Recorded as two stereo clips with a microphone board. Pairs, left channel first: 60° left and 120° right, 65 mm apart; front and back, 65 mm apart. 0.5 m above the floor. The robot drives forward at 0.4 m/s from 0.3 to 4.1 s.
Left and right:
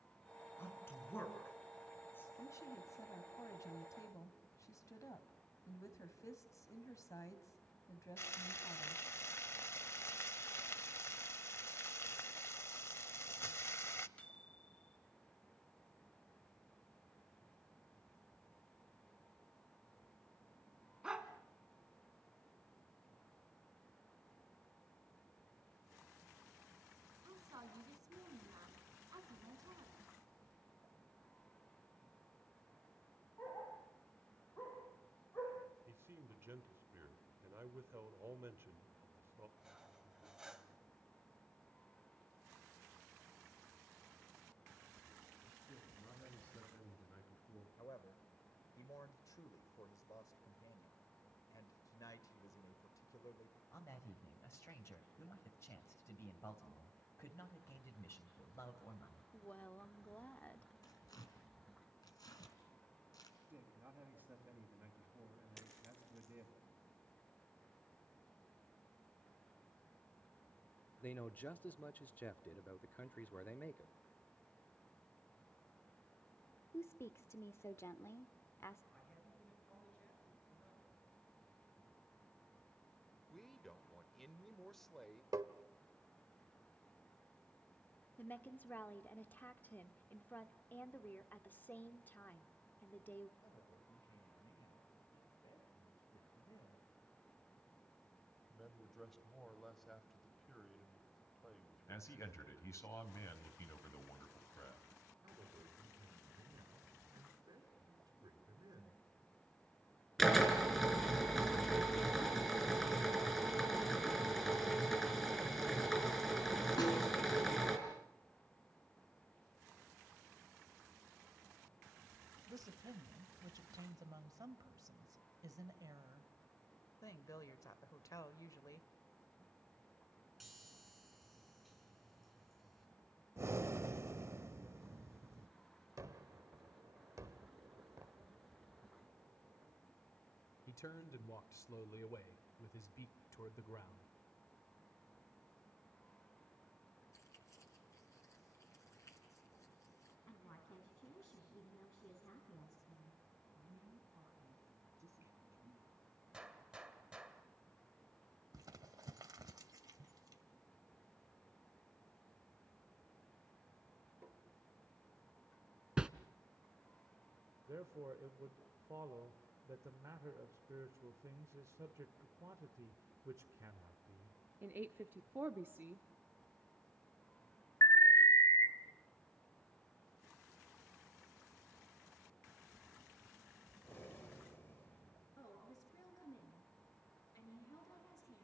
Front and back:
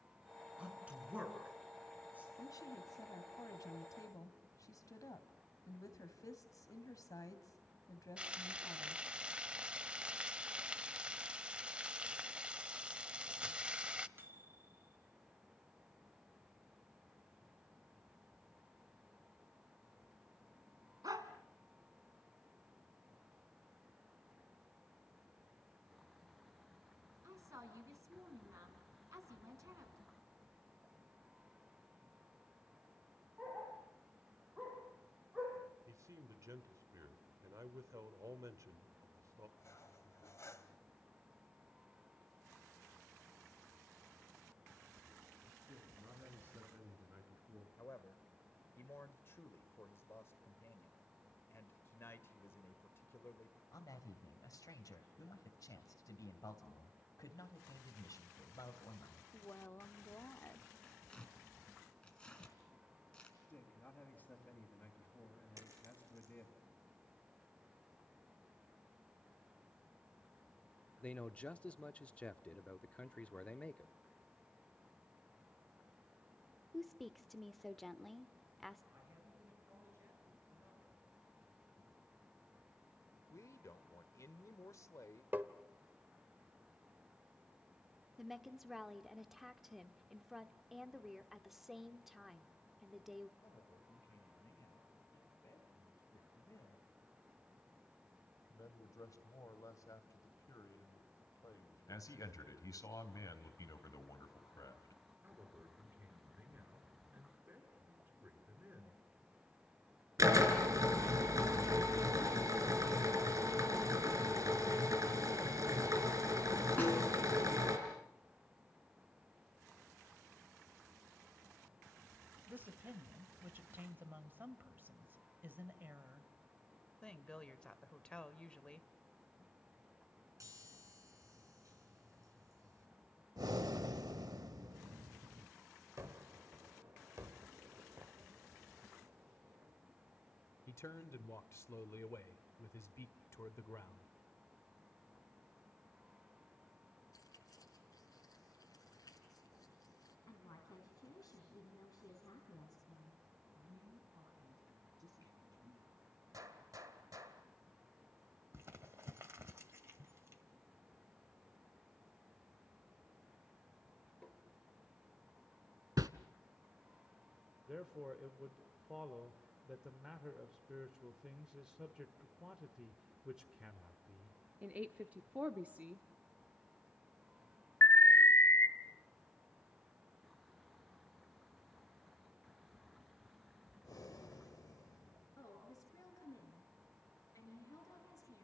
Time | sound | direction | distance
0.6 | a man speaking | 110° left | 7.5 m
2.4 | a woman speaking | 20° left | 3 m
8.2 | frying | 110° left | 0.6 m
14.2 | a microwave | 130° left | 2 m
21.0 | a dog barking | 160° left | 1.9 m
27.2 | a woman speaking | 140° right | 5.5 m
33.4 | a dog barking | 110° left | 8 m
35.9 | a man speaking | 165° right | 1.8 m
39.6 | cutlery clinking | 40° right | 1.6 m
45.7 | a man speaking | 125° left | 6 m
47.8 | a man speaking | 45° left | 1.6 m
53.7 | a man speaking | 20° left | 3 m
59.3 | a woman speaking | 15° left | 0.9 m
60.8 | tearing paper | 75° left | 4 m
63.5 | a man speaking | 65° right | 3 m
65.6 | a dropped coin | 145° left | 5 m
71.0 | a man speaking | 45° left | 0.7 m
76.7 | a woman speaking | 90° left | 1.0 m
78.9 | a man speaking | 130° left | 10 m
83.3 | a man speaking | 25° right | 1.4 m
85.3 | tapping | 120° right | 1.3 m
88.2 | a woman speaking | 100° left | 1.3 m
93.4 | a man speaking | 45° left | 10 m
98.5 | a man speaking | 25° right | 2.5 m
101.9 | a man speaking | 20° left | 3.5 m
105.2 | a man speaking | 125° right | 6.5 m
110.2 | a drill | 145° left | 4.5 m
116.8 | a snare drum | 65° left | 4.5 m
122.5 | a woman speaking | 120° right | 2 m
127.0 | a woman speaking | 75° left | 1.5 m
130.4 | a chime | 150° left | 5 m
133.4 | breathing | 165° right | 0.8 m
136.0 | a gunshot | 145° right | 1.6 m
140.7 | a man speaking | 35° left | 1.2 m
147.1 | keys jangling | 20° left | 4.5 m
150.3 | a woman speaking | 25° left | 5 m
153.6 | a woman speaking | 165° right | 5.5 m
156.3 | a gunshot | 165° left | 2 m
158.5 | crumpling | 130° right | 1.6 m
164.2 | tapping | 75° right | 2.5 m
166.0 | a whoosh | 165° left | 0.9 m
167.7 | a man speaking | 105° right | 1.5 m
174.6 | a woman speaking | 135° right | 0.8 m
177.8 | an alarm | 45° left | 0.9 m
183.8 | breathing | 5° left | 1.6 m
185.4 | a woman speaking | 35° left | 8 m